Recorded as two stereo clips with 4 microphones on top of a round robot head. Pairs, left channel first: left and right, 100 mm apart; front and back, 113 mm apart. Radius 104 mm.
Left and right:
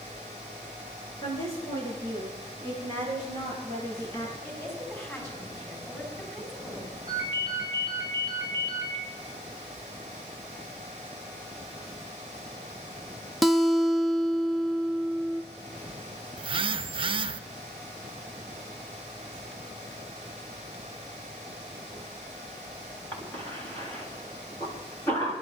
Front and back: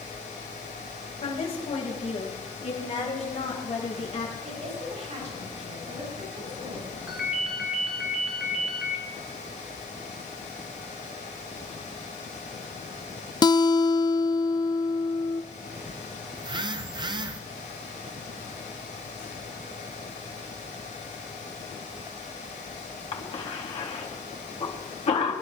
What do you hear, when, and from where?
1.2 s a woman speaking: 30° left, 8.5 m; by 4.3 s 25° left, 10 m
4.4 s a woman speaking: 155° left, 8 m
7.1 s a ringtone: 100° left, 6 m
13.4 s a guitar: straight ahead, 0.8 m
16.4 s a phone buzzing: 125° right, 0.6 m
23.1 s a cough: 20° left, 3.5 m